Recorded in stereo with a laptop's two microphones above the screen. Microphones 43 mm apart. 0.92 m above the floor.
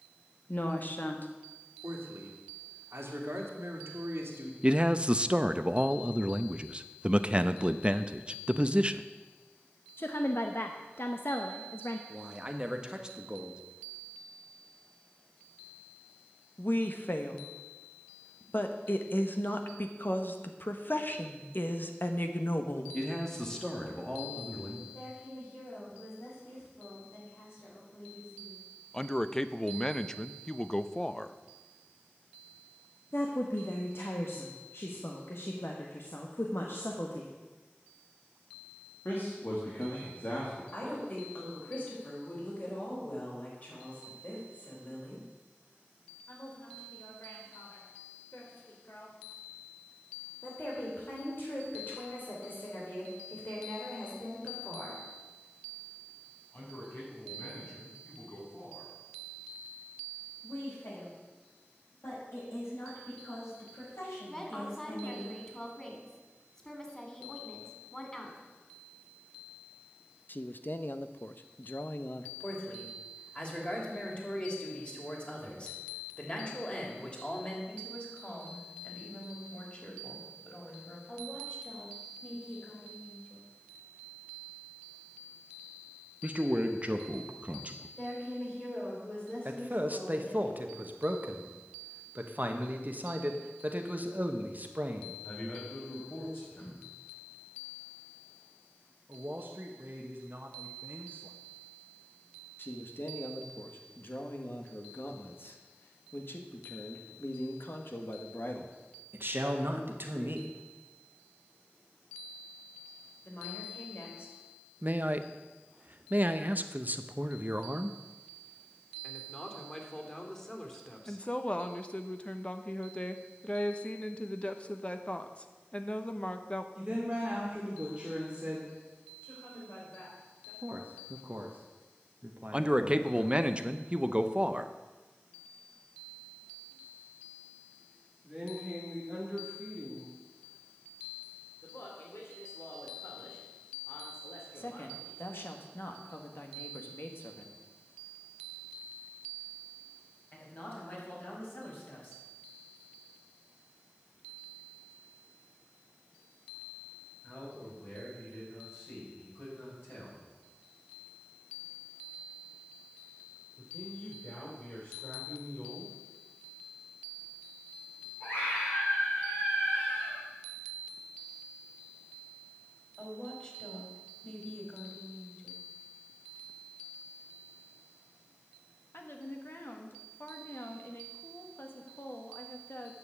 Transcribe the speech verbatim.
No, I shan't. Fourthly, as regards meritorious duty... It has the start of all other languages, the mechanical advantage, the position. Should come in by the back, down the cellar, as rent. Why, I never touched the gold. We fail. But it is not because the profession is an ignoble. It has the start of all other languages. There came a hero who is less useful than Castor or Polyeuctes. Under a capable management, he will go far. That would be very tiresome, she spoke as she flattered herself with much subtlety. Chris was becoming exasperated. I don't think Uncle Christopher would look at all well like Charles the Fifth, said Lily. I'm old enough to be your grandfather. You're a sweet girl. Let there be plain truth between us at this interview, if there never has been before. Under a capable management, he will go far. We fail. But it is not because the profession Red is outside of Mercury, twelve grains. Spermaceti ointment, one ounce. She was standing on the porch, drawing on... Fourthly, as regards meritorious duties towards others, the natural end which all men meet to is calm, and even look more cheerful, but only for a... A watchdog may be a guardian angel. Mister Wade chuckled consequently. There came a hero who was less... At first they thought it was broken, but finally decided that it was only sprained. Have you had good reports? A Wall Street raid is not a thing, Slim. She was standing on the porch, drawing on her gauntlets, when Chick returned, leading Concho by the bridle. It shall not deter me. The miner came next. May I, may I ask for the support of your arm? And if not, I might fall down the cellar steps. And so well understood, returned Don Quixote, that I have seen into the depths of thy thoughts, and know the mark thou... He then ran after the butcher and said, Of course, of course. Replied Under a capable management, he will go far. Then came the underfeeding. The book in which this law was published, on celestial Second, monarchies. Thou shalt not covet thy neighbor's maidservant. And if not, I might fall down the cellar steps. How or where he did not see, he could not tell. Within you doubt we are scrapping the old? A watchdog may be a guardian angel. I live in the ground, far down in a cool, pleasant hole I have dug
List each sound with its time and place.
0.5 s a woman speaking: 45° left (ahead or behind), 1.2 m
1.8 s a man speaking: 70° right (ahead or behind), 2.5 m
4.6 s a man speaking: 25° right (ahead or behind), 0.6 m
10.0 s a woman speaking: 60° left (ahead or behind), 0.8 m
12.1 s a man speaking: 20° right (ahead or behind), 1.0 m
16.6 s a woman speaking: 50° left (ahead or behind), 1.1 m
22.9 s a man speaking: 15° left (ahead or behind), 1.6 m
24.9 s a woman speaking: 65° left (ahead or behind), 6.5 m
28.9 s a man speaking: 10° left (ahead or behind), 0.6 m
33.1 s a woman speaking: 65° left (ahead or behind), 1.3 m
39.0 s a man speaking: 55° left (ahead or behind), 1.9 m
40.7 s a woman speaking: 40° left (ahead or behind), 4.5 m
46.3 s a woman speaking: 65° left (ahead or behind), 3.5 m
50.4 s a woman speaking: 50° left (ahead or behind), 3 m
56.5 s a man speaking: 70° left (ahead or behind), 7 m
60.4 s a woman speaking: 80° left, 7 m
64.3 s a woman speaking: 15° left (ahead or behind), 3.5 m
70.3 s a man speaking: 50° left (ahead or behind), 0.6 m
72.4 s a man speaking: 30° left (ahead or behind), 3.5 m
77.7 s a woman speaking: 35° left (ahead or behind), 4 m
81.1 s a woman speaking: 40° left (ahead or behind), 4.5 m
86.2 s a man speaking: 30° right (ahead or behind), 0.6 m
88.0 s a woman speaking: 25° left (ahead or behind), 4 m
89.5 s a man speaking: 45° right (ahead or behind), 1.2 m
95.2 s a man speaking: 60° left (ahead or behind), 4 m
99.1 s a man speaking: 50° right (ahead or behind), 1.1 m
102.6 s a man speaking: 55° left (ahead or behind), 1.5 m
109.1 s a man speaking: 60° right (ahead or behind), 1.4 m
113.2 s a woman speaking: 75° left (ahead or behind), 3 m
114.8 s a man speaking: 45° right (ahead or behind), 0.5 m
119.0 s a man speaking: 15° left (ahead or behind), 3 m
121.1 s a woman speaking: 25° left (ahead or behind), 0.8 m
126.8 s a woman speaking: 25° right (ahead or behind), 2 m
129.2 s a woman speaking: 65° left (ahead or behind), 4.5 m
130.6 s a man speaking: 40° right (ahead or behind), 1.0 m
132.5 s a man speaking: 25° right (ahead or behind), 0.6 m
138.2 s a woman speaking: centre (ahead or behind), 2 m
141.6 s a man speaking: 80° left, 2.5 m
144.6 s a woman speaking: 60° left (ahead or behind), 1.6 m
150.3 s a man speaking: 50° left (ahead or behind), 5.5 m
157.2 s a man speaking: 60° left (ahead or behind), 6.5 m
163.6 s a man speaking: 25° left (ahead or behind), 4 m
168.2 s a scream: 60° left (ahead or behind), 5 m
173.0 s a woman speaking: 25° left (ahead or behind), 4 m
178.9 s a woman speaking: 60° left (ahead or behind), 1.6 m